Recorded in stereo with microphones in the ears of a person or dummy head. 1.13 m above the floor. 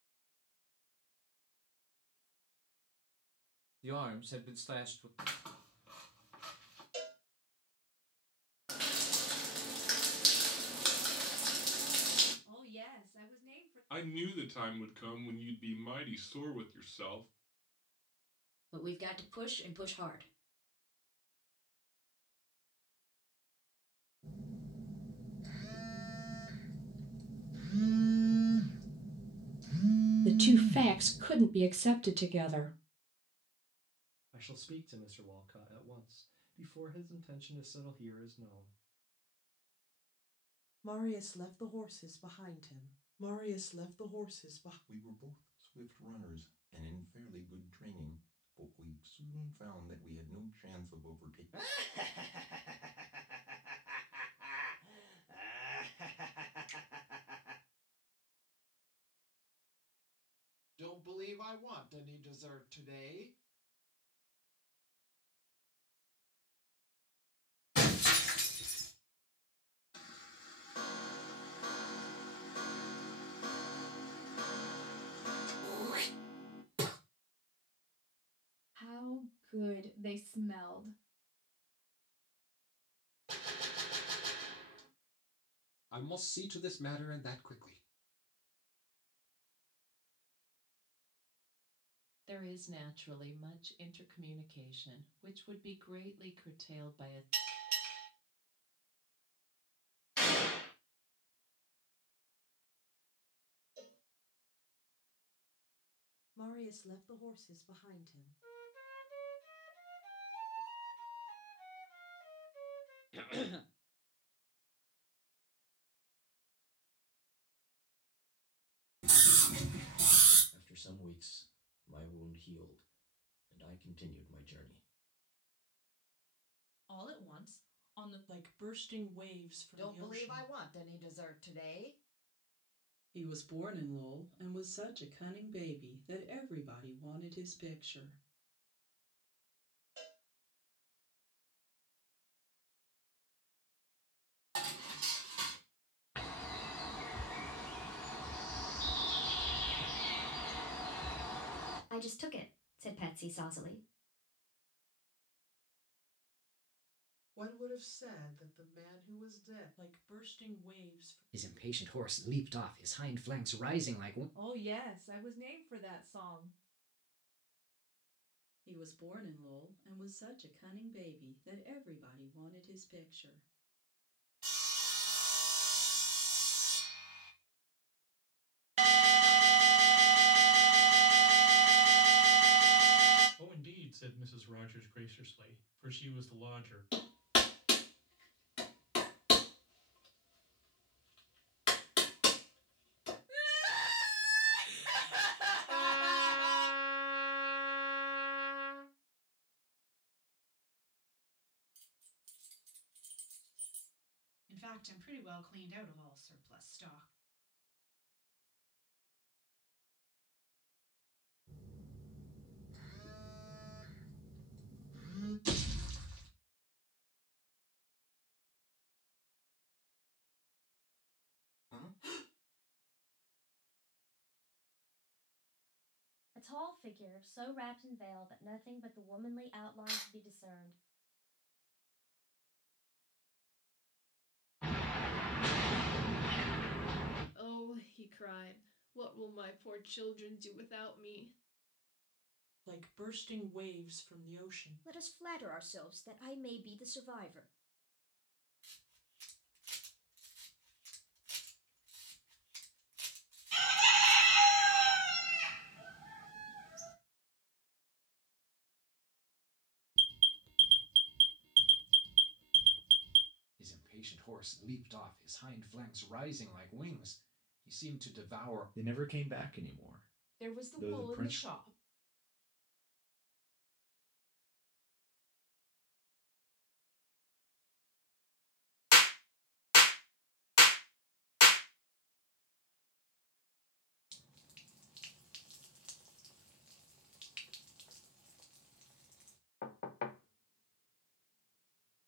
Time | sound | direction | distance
3.8 | a man speaking | 50° right (ahead or behind) | 0.6 m
5.2 | scissors | centre (ahead or behind) | 1.8 m
6.9 | a cowbell | 25° right (ahead or behind) | 1.5 m
8.7 | dripping | 5° right (ahead or behind) | 0.7 m
12.4 | a woman speaking | 60° right (ahead or behind) | 1.1 m
13.9 | a man speaking | 5° left (ahead or behind) | 1.5 m
18.7 | a woman speaking | 15° right (ahead or behind) | 1.2 m
24.2 | a phone buzzing | 20° right (ahead or behind) | 1.1 m
30.2 | a woman speaking | 30° right (ahead or behind) | 0.6 m
34.3 | a man speaking | 40° right (ahead or behind) | 0.7 m
40.8 | a woman speaking | 20° left (ahead or behind) | 0.6 m
43.2 | a woman speaking | 40° left (ahead or behind) | 0.8 m
44.9 | a man speaking | 40° right (ahead or behind) | 1.1 m
51.5 | laughter | 5° right (ahead or behind) | 0.8 m
56.7 | a finger snap | 30° right (ahead or behind) | 1.5 m
60.8 | a woman speaking | 60° right (ahead or behind) | 1.7 m
67.8 | breaking glass | 30° left (ahead or behind) | 1.1 m
69.9 | a chime | 30° left (ahead or behind) | 0.7 m
75.6 | throat clearing | 25° right (ahead or behind) | 0.6 m
78.8 | a woman speaking | 50° right (ahead or behind) | 1.2 m
83.3 | a gunshot | 40° right (ahead or behind) | 1.8 m
85.9 | a man speaking | 60° left (ahead or behind) | 0.6 m
92.3 | a woman speaking | 25° right (ahead or behind) | 1.3 m
97.3 | a bell | 50° right (ahead or behind) | 1.8 m
100.2 | a gunshot | 10° left (ahead or behind) | 1.4 m
103.8 | a cowbell | 50° right (ahead or behind) | 0.9 m
106.4 | a woman speaking | 70° left (ahead or behind) | 0.6 m
108.4 | a flute | 10° right (ahead or behind) | 1.5 m
113.1 | a cough | 5° left (ahead or behind) | 0.5 m
119.0 | a scream | 55° right (ahead or behind) | 1.0 m
120.5 | a man speaking | 40° left (ahead or behind) | 0.8 m
126.9 | a woman speaking | 30° left (ahead or behind) | 1.0 m
128.3 | a woman speaking | 65° right (ahead or behind) | 1.5 m
129.8 | a woman speaking | 65° left (ahead or behind) | 1.0 m
133.1 | a woman speaking | 30° right (ahead or behind) | 1.5 m
140.0 | a cowbell | 20° right (ahead or behind) | 0.9 m
144.6 | dishes clattering | 75° right (ahead or behind) | 1.4 m
146.2 | a bird | 10° left (ahead or behind) | 0.7 m
151.9 | a woman speaking | 40° left (ahead or behind) | 0.8 m
157.4 | a woman speaking | 55° right (ahead or behind) | 1.8 m
159.8 | a woman speaking | 10° left (ahead or behind) | 1.3 m
161.3 | a man speaking | 50° right (ahead or behind) | 0.5 m
164.3 | a woman speaking | 45° right (ahead or behind) | 0.5 m
168.7 | a woman speaking | 40° right (ahead or behind) | 1.3 m
174.4 | sawing | 25° right (ahead or behind) | 1.7 m
178.8 | an alarm | 30° right (ahead or behind) | 0.5 m
183.4 | a man speaking | 55° right (ahead or behind) | 1.8 m
186.9 | hammering | 25° left (ahead or behind) | 0.8 m
193.3 | crying | 25° right (ahead or behind) | 0.9 m
195.7 | a trumpet | 25° left (ahead or behind) | 0.8 m
201.8 | keys jangling | 35° right (ahead or behind) | 1.0 m
204.5 | a woman speaking | 55° right (ahead or behind) | 2 m
211.5 | a phone buzzing | 35° right (ahead or behind) | 1.3 m
215.4 | a pop | 70° right (ahead or behind) | 1.4 m
221.7 | breathing | 25° left (ahead or behind) | 1.0 m
226.3 | a woman speaking | 5° right (ahead or behind) | 1.0 m
229.9 | a camera shutter | 5° right (ahead or behind) | 1.3 m
234.6 | an explosion | 5° left (ahead or behind) | 0.7 m
237.3 | a woman speaking | 40° left (ahead or behind) | 0.5 m
242.7 | a woman speaking | 60° right (ahead or behind) | 1.3 m
244.8 | a woman speaking | 5° right (ahead or behind) | 0.6 m
248.6 | a camera shutter | 20° right (ahead or behind) | 0.7 m
253.5 | a bird | 35° right (ahead or behind) | 1.3 m
260.0 | an alarm | 65° right (ahead or behind) | 0.5 m
263.6 | a man speaking | 15° right (ahead or behind) | 0.7 m
268.8 | a man speaking | 10° right (ahead or behind) | 0.6 m
270.4 | a woman speaking | centre (ahead or behind) | 0.9 m
278.9 | a clap | 50° left (ahead or behind) | 1.0 m
284.1 | dripping | centre (ahead or behind) | 0.5 m
289.6 | knocking | 50° left (ahead or behind) | 0.5 m